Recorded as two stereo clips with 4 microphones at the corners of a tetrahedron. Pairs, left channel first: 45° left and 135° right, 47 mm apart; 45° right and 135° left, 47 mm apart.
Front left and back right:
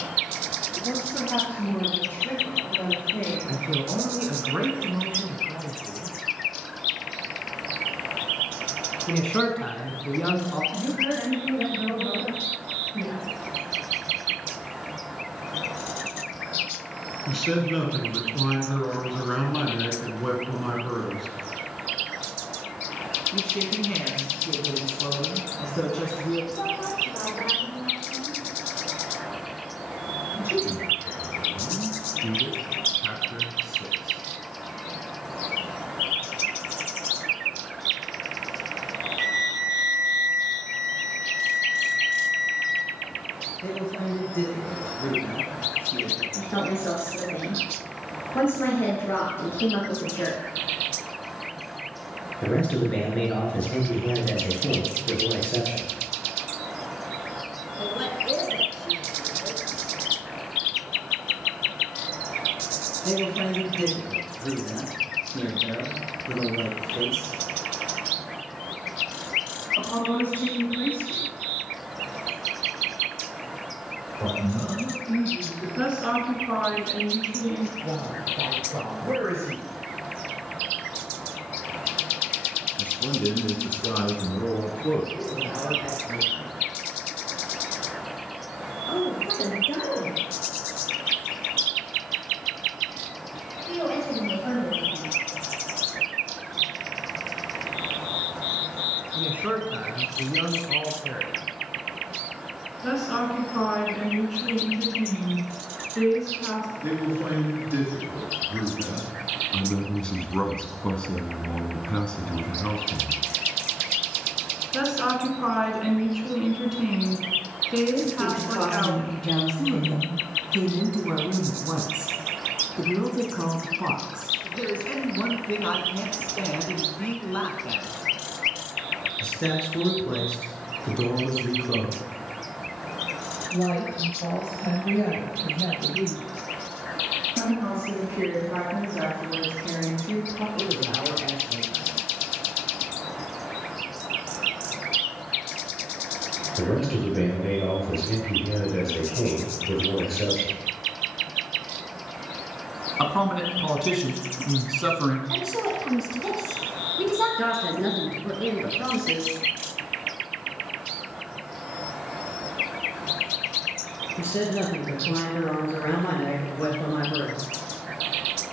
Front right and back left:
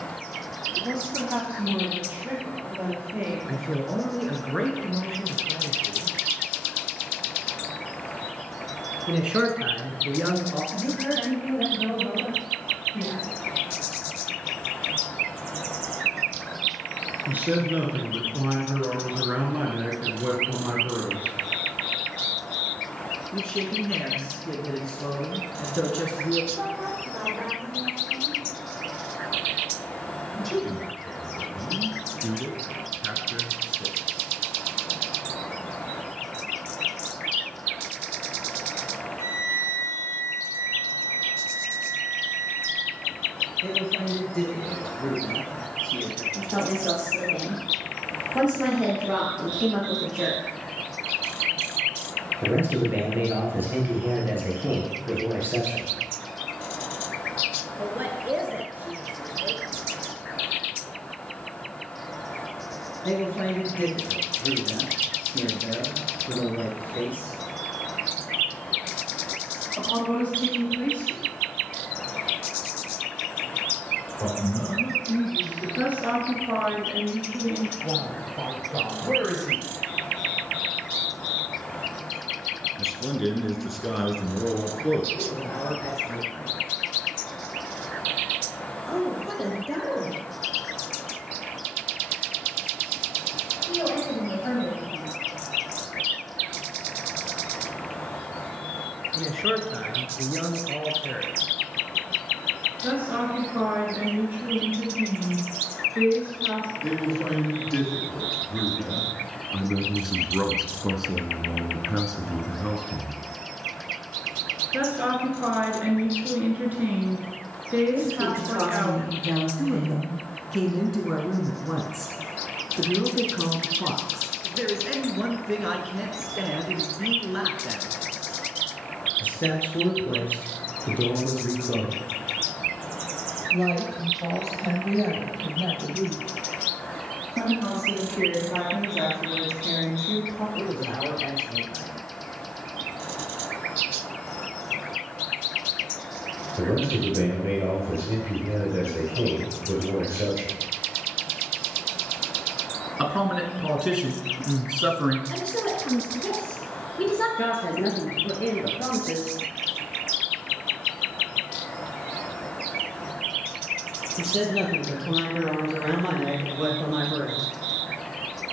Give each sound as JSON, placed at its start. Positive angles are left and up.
{"t": 0.7, "sound": "a woman speaking", "azimuth_deg": 95, "distance_m": 4.0}
{"t": 3.5, "sound": "a man speaking", "azimuth_deg": -125, "distance_m": 1.5}
{"t": 9.1, "sound": "a man speaking", "azimuth_deg": 95, "distance_m": 1.1}
{"t": 10.7, "sound": "a woman speaking", "azimuth_deg": -135, "distance_m": 2.5}
{"t": 17.3, "sound": "a man speaking", "azimuth_deg": 135, "distance_m": 1.7}
{"t": 23.3, "sound": "a man speaking", "azimuth_deg": 0, "distance_m": 1.3}
{"t": 26.5, "sound": "a woman speaking", "azimuth_deg": 90, "distance_m": 4.0}
{"t": 30.3, "sound": "a man speaking", "azimuth_deg": -125, "distance_m": 2.5}
{"t": 32.2, "sound": "a man speaking", "azimuth_deg": 155, "distance_m": 1.0}
{"t": 39.2, "sound": "a flute", "azimuth_deg": -50, "distance_m": 0.9}
{"t": 43.6, "sound": "a man speaking", "azimuth_deg": 20, "distance_m": 2.5}
{"t": 46.4, "sound": "a woman speaking", "azimuth_deg": 65, "distance_m": 2.0}
{"t": 52.4, "sound": "a man speaking", "azimuth_deg": 105, "distance_m": 2.5}
{"t": 57.8, "sound": "a woman speaking", "azimuth_deg": 135, "distance_m": 1.4}
{"t": 63.0, "sound": "a man speaking", "azimuth_deg": -25, "distance_m": 1.6}
{"t": 69.8, "sound": "a woman speaking", "azimuth_deg": 10, "distance_m": 3.0}
{"t": 74.2, "sound": "a man speaking", "azimuth_deg": -20, "distance_m": 3.0}
{"t": 75.8, "sound": "a woman speaking", "azimuth_deg": 170, "distance_m": 2.0}
{"t": 77.8, "sound": "a man speaking", "azimuth_deg": -135, "distance_m": 2.5}
{"t": 82.8, "sound": "a man speaking", "azimuth_deg": 50, "distance_m": 1.2}
{"t": 85.1, "sound": "a man speaking", "azimuth_deg": -65, "distance_m": 3.5}
{"t": 88.9, "sound": "a woman speaking", "azimuth_deg": 35, "distance_m": 3.0}
{"t": 93.7, "sound": "a woman speaking", "azimuth_deg": -45, "distance_m": 4.5}
{"t": 99.2, "sound": "a man speaking", "azimuth_deg": -130, "distance_m": 1.2}
{"t": 102.8, "sound": "a woman speaking", "azimuth_deg": 135, "distance_m": 2.0}
{"t": 106.8, "sound": "a man speaking", "azimuth_deg": -115, "distance_m": 2.5}
{"t": 109.5, "sound": "a man speaking", "azimuth_deg": 65, "distance_m": 1.1}
{"t": 114.7, "sound": "a woman speaking", "azimuth_deg": 150, "distance_m": 1.6}
{"t": 117.9, "sound": "a woman speaking", "azimuth_deg": 120, "distance_m": 4.5}
{"t": 119.6, "sound": "a woman speaking", "azimuth_deg": -120, "distance_m": 1.1}
{"t": 124.4, "sound": "a man speaking", "azimuth_deg": 70, "distance_m": 1.2}
{"t": 129.2, "sound": "a man speaking", "azimuth_deg": -15, "distance_m": 1.8}
{"t": 133.5, "sound": "a woman speaking", "azimuth_deg": 35, "distance_m": 3.0}
{"t": 137.3, "sound": "a woman speaking", "azimuth_deg": -115, "distance_m": 2.5}
{"t": 140.6, "sound": "a man speaking", "azimuth_deg": -100, "distance_m": 4.0}
{"t": 146.6, "sound": "a man speaking", "azimuth_deg": 135, "distance_m": 3.0}
{"t": 153.0, "sound": "a man speaking", "azimuth_deg": 155, "distance_m": 1.2}
{"t": 155.3, "sound": "a woman speaking", "azimuth_deg": -70, "distance_m": 1.5}
{"t": 157.4, "sound": "a woman speaking", "azimuth_deg": -55, "distance_m": 1.9}
{"t": 164.2, "sound": "a man speaking", "azimuth_deg": 55, "distance_m": 2.5}